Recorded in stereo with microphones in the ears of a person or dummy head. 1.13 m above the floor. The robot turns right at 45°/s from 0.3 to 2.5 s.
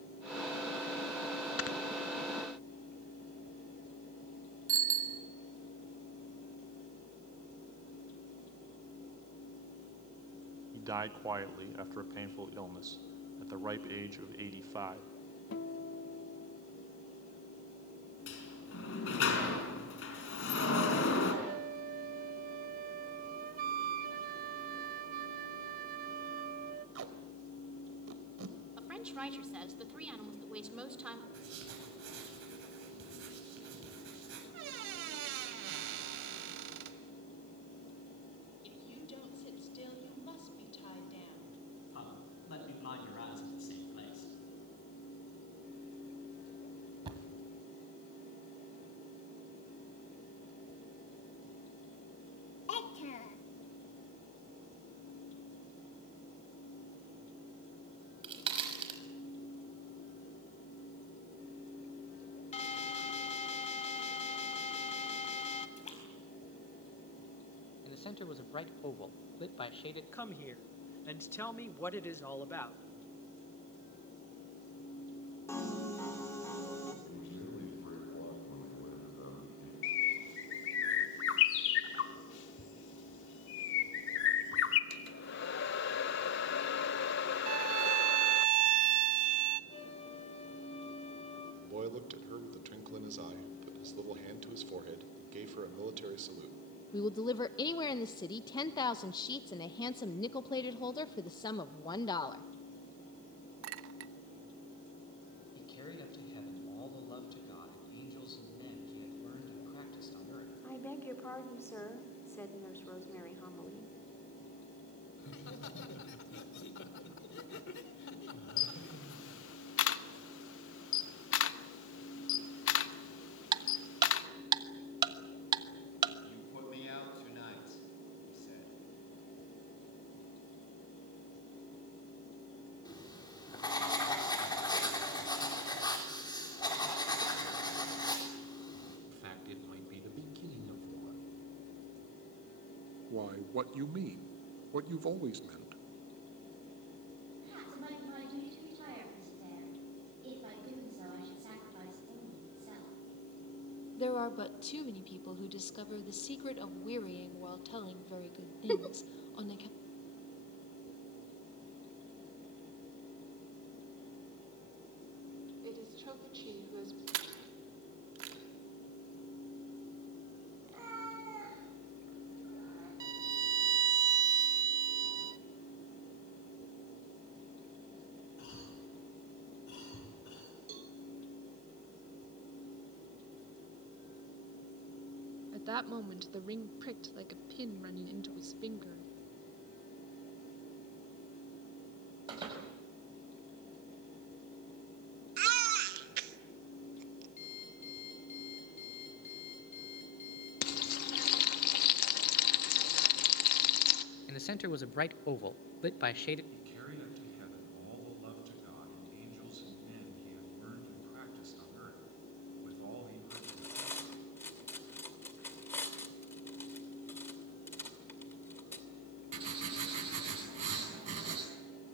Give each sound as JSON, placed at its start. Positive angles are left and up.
{"t": 1.6, "sound": "snoring", "side_deg": 70, "distance_m": 1.2}
{"t": 4.7, "sound": "a bicycle bell", "side_deg": -15, "distance_m": 2.5}
{"t": 10.7, "sound": "a man speaking", "side_deg": -20, "distance_m": 0.9}
{"t": 15.5, "sound": "a guitar", "side_deg": 45, "distance_m": 0.9}
{"t": 18.3, "sound": "a sliding door", "side_deg": 80, "distance_m": 5.0}
{"t": 21.4, "sound": "a flute", "side_deg": -50, "distance_m": 1.0}
{"t": 26.9, "sound": "tape being pulled", "side_deg": -80, "distance_m": 2.5}
{"t": 28.8, "sound": "a woman speaking", "side_deg": -5, "distance_m": 3.0}
{"t": 31.3, "sound": "writing", "side_deg": -70, "distance_m": 8.5}
{"t": 34.5, "sound": "a squeak", "side_deg": -65, "distance_m": 2.0}
{"t": 38.6, "sound": "a woman speaking", "side_deg": 40, "distance_m": 6.0}
{"t": 41.9, "sound": "a man speaking", "side_deg": 70, "distance_m": 8.5}
{"t": 47.0, "sound": "a thud", "side_deg": -30, "distance_m": 1.4}
{"t": 52.7, "sound": "a child speaking", "side_deg": 35, "distance_m": 1.1}
{"t": 57.9, "sound": "a crack", "side_deg": -30, "distance_m": 6.0}
{"t": 62.5, "sound": "an alarm", "side_deg": 45, "distance_m": 2.5}
{"t": 65.8, "sound": "a splash", "side_deg": 35, "distance_m": 4.5}
{"t": 67.8, "sound": "a man speaking", "side_deg": 30, "distance_m": 1.0}
{"t": 70.1, "sound": "a woman speaking", "side_deg": 20, "distance_m": 1.1}
{"t": 75.5, "sound": "a piano", "side_deg": 10, "distance_m": 3.0}
{"t": 77.0, "sound": "a man speaking", "side_deg": 80, "distance_m": 5.5}
{"t": 79.8, "sound": "a bird", "side_deg": 85, "distance_m": 1.7}
{"t": 84.9, "sound": "a hair dryer", "side_deg": 60, "distance_m": 0.6}
{"t": 87.5, "sound": "a violin", "side_deg": -50, "distance_m": 0.7}
{"t": 89.7, "sound": "a flute", "side_deg": 35, "distance_m": 2.5}
{"t": 91.6, "sound": "a man speaking", "side_deg": -40, "distance_m": 3.0}
{"t": 96.9, "sound": "a woman speaking", "side_deg": 30, "distance_m": 0.6}
{"t": 103.6, "sound": "a clink", "side_deg": -75, "distance_m": 0.7}
{"t": 105.5, "sound": "a man speaking", "side_deg": 30, "distance_m": 6.0}
{"t": 110.6, "sound": "a woman speaking", "side_deg": 10, "distance_m": 2.5}
{"t": 115.2, "sound": "laughter", "side_deg": 75, "distance_m": 3.0}
{"t": 118.6, "sound": "a camera shutter", "side_deg": 85, "distance_m": 1.0}
{"t": 123.5, "sound": "ticking", "side_deg": -20, "distance_m": 1.3}
{"t": 126.2, "sound": "a man speaking", "side_deg": 80, "distance_m": 6.0}
{"t": 132.8, "sound": "writing", "side_deg": 20, "distance_m": 4.0}
{"t": 139.1, "sound": "a man speaking", "side_deg": -70, "distance_m": 4.5}
{"t": 143.1, "sound": "a man speaking", "side_deg": -60, "distance_m": 1.1}
{"t": 147.4, "sound": "a woman speaking", "side_deg": -30, "distance_m": 8.5}
{"t": 154.0, "sound": "a woman speaking", "side_deg": 40, "distance_m": 1.5}
{"t": 158.7, "sound": "a giggle", "side_deg": 10, "distance_m": 0.9}
{"t": 165.6, "sound": "a woman speaking", "side_deg": -25, "distance_m": 3.5}
{"t": 167.1, "sound": "crushing", "side_deg": -75, "distance_m": 2.5}
{"t": 170.6, "sound": "a cat meowing", "side_deg": -15, "distance_m": 8.5}
{"t": 173.0, "sound": "a violin", "side_deg": -20, "distance_m": 0.7}
{"t": 178.4, "sound": "a cough", "side_deg": 65, "distance_m": 8.5}
{"t": 180.7, "sound": "a cowbell", "side_deg": -45, "distance_m": 1.5}
{"t": 185.5, "sound": "a woman speaking", "side_deg": -20, "distance_m": 0.8}
{"t": 192.3, "sound": "a door slam", "side_deg": -30, "distance_m": 5.5}
{"t": 195.4, "sound": "a baby crying", "side_deg": -50, "distance_m": 1.3}
{"t": 197.4, "sound": "an alarm clock", "side_deg": 50, "distance_m": 9.5}
{"t": 200.6, "sound": "frying", "side_deg": 60, "distance_m": 1.1}
{"t": 204.3, "sound": "a man speaking", "side_deg": 40, "distance_m": 0.5}
{"t": 206.5, "sound": "a man speaking", "side_deg": -85, "distance_m": 6.5}
{"t": 213.3, "sound": "cutlery clinking", "side_deg": 20, "distance_m": 2.5}
{"t": 219.3, "sound": "writing", "side_deg": -40, "distance_m": 9.0}